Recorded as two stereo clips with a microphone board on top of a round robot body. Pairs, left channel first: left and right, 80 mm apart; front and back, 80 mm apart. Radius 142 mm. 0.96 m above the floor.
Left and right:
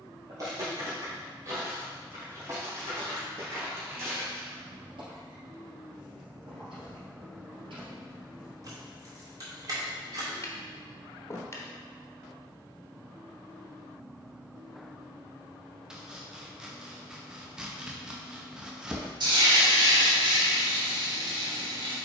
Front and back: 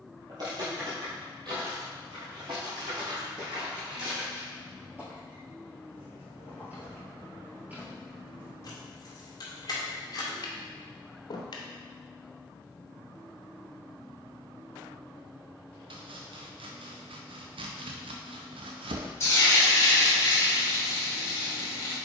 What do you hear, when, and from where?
0.3 s footsteps: 140° right, 1.7 m; by 4.5 s 150° right, 4 m
4.6 s a squeak: 110° right, 2.5 m
8.6 s keys jangling: 45° right, 2.0 m
10.4 s tapping: 30° left, 1.0 m
15.9 s chopping: 170° right, 0.6 m
19.2 s frying: 60° right, 1.2 m